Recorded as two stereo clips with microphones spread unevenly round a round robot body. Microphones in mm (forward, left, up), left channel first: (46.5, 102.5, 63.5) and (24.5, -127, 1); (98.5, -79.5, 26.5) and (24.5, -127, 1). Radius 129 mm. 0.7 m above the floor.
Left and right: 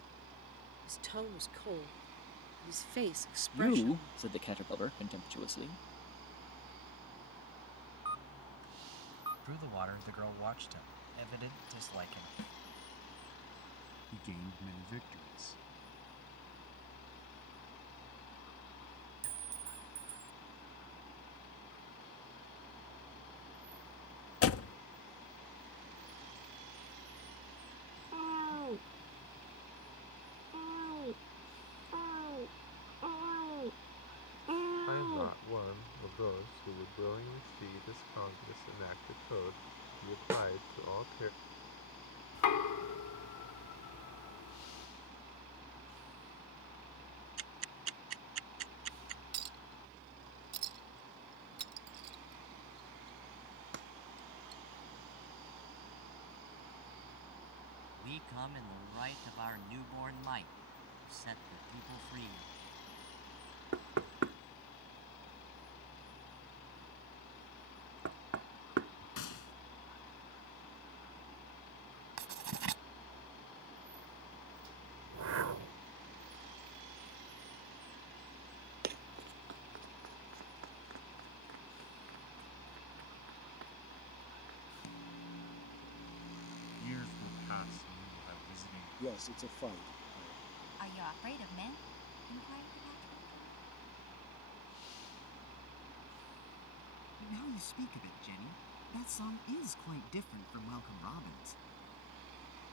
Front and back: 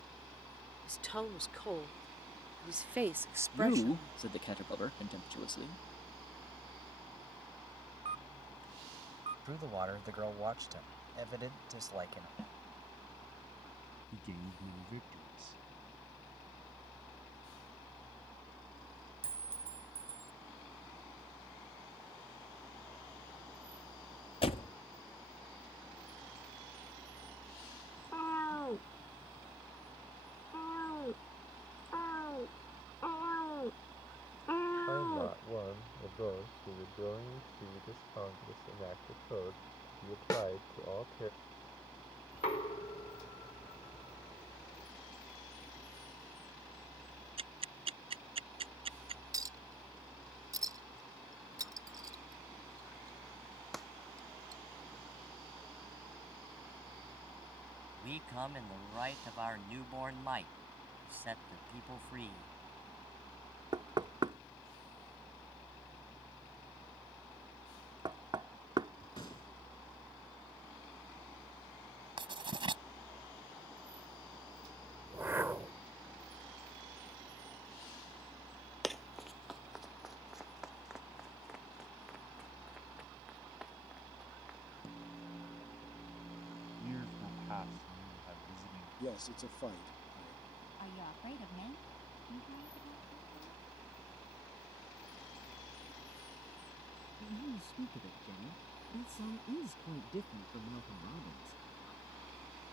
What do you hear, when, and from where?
0.9 s a woman speaking: 45° right; by 4.2 s 120° right
3.5 s a man speaking: 10° left
8.1 s a camera shutter: 170° right
9.4 s a man speaking: 100° right
12.4 s a snare drum: 125° left
14.1 s a man speaking: 160° left
19.2 s a clink: 155° right
24.4 s a door slam: 60° left
28.0 s a cat meowing: 25° right
34.9 s a man speaking: 105° left
40.3 s a snare drum: 20° right
42.4 s knocking: 80° left
47.4 s ticking: 135° right
49.3 s a clink: 100° right
53.7 s a pop: 55° right
58.0 s a man speaking: 75° right
63.7 s knocking: 125° right
69.2 s a gunshot: 105° left
72.2 s writing: 125° right
75.1 s a whoosh: 85° right
78.8 s running footsteps: 40° right; by 84.6 s 60° right
84.8 s a microwave: 110° left
86.8 s a man speaking: 130° left
89.0 s a man speaking: straight ahead
90.8 s a woman speaking: 80° left
97.2 s a man speaking: 100° left